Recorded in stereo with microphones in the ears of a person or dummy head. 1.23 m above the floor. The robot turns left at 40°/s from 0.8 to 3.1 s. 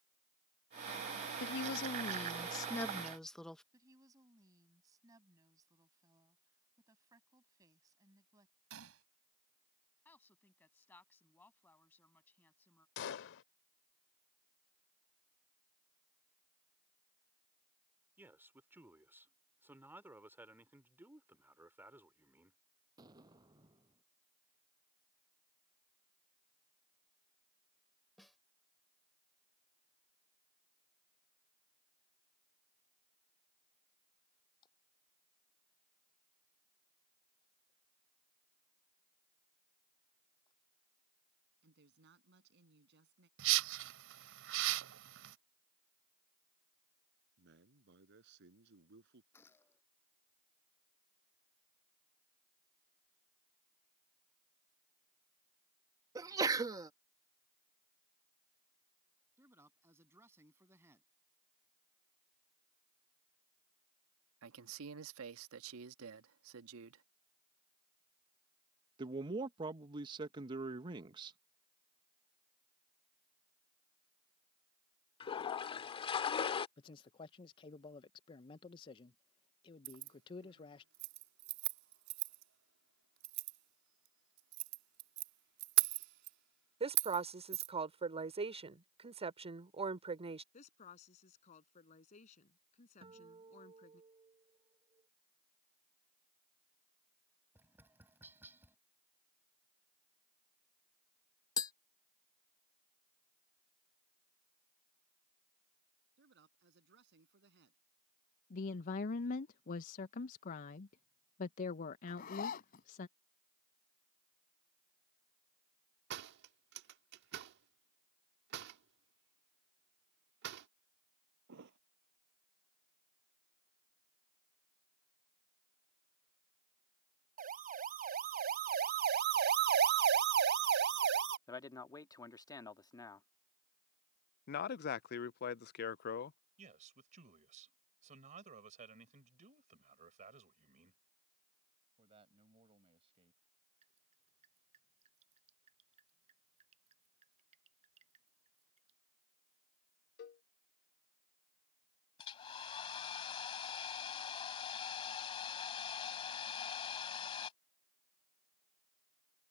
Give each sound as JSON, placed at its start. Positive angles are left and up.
{"t": 1.4, "sound": "a woman speaking", "azimuth_deg": 75}
{"t": 3.7, "sound": "a woman speaking", "side_deg": -15}
{"t": 8.7, "sound": "a gunshot", "side_deg": -80}
{"t": 10.1, "sound": "a woman speaking", "side_deg": 15}
{"t": 13.0, "sound": "a gunshot", "side_deg": 75}
{"t": 18.2, "sound": "a man speaking", "side_deg": -15}
{"t": 23.0, "sound": "an explosion", "side_deg": -20}
{"t": 28.2, "sound": "a snare drum", "side_deg": 5}
{"t": 34.6, "sound": "a splash", "side_deg": 30}
{"t": 41.6, "sound": "a woman speaking", "side_deg": -60}
{"t": 43.4, "sound": "a whoosh", "side_deg": -70}
{"t": 47.4, "sound": "a man speaking", "side_deg": -60}
{"t": 49.3, "sound": "a gunshot", "side_deg": 20}
{"t": 56.1, "sound": "a sneeze", "side_deg": -15}
{"t": 59.4, "sound": "a man speaking", "side_deg": -10}
{"t": 64.4, "sound": "a man speaking", "side_deg": -90}
{"t": 69.0, "sound": "a man speaking", "side_deg": -25}
{"t": 75.2, "sound": "a toilet flushing", "side_deg": 20}
{"t": 76.8, "sound": "a man speaking", "side_deg": 35}
{"t": 79.8, "sound": "keys jangling", "side_deg": -75}
{"t": 86.8, "sound": "a woman speaking", "side_deg": -35}
{"t": 90.5, "sound": "a woman speaking", "side_deg": 45}
{"t": 93.0, "sound": "a guitar", "side_deg": -35}
{"t": 97.5, "sound": "tapping", "side_deg": -10}
{"t": 101.6, "sound": "tapping", "side_deg": 20}
{"t": 106.2, "sound": "a man speaking", "side_deg": -60}
{"t": 108.5, "sound": "a woman speaking", "side_deg": 50}
{"t": 112.1, "sound": "a zipper", "side_deg": 55}
{"t": 116.1, "sound": "a door slam", "side_deg": -60}
{"t": 121.5, "sound": "a thud", "side_deg": -70}
{"t": 127.4, "sound": "a siren", "side_deg": -50}
{"t": 131.5, "sound": "a man speaking", "side_deg": 15}
{"t": 134.5, "sound": "a man speaking", "side_deg": 50}
{"t": 136.6, "sound": "a man speaking", "side_deg": -40}
{"t": 142.0, "sound": "a man speaking", "side_deg": -30}
{"t": 143.8, "sound": "dripping", "side_deg": -35}
{"t": 150.2, "sound": "a cowbell", "side_deg": 45}
{"t": 152.2, "sound": "a hair dryer", "side_deg": 35}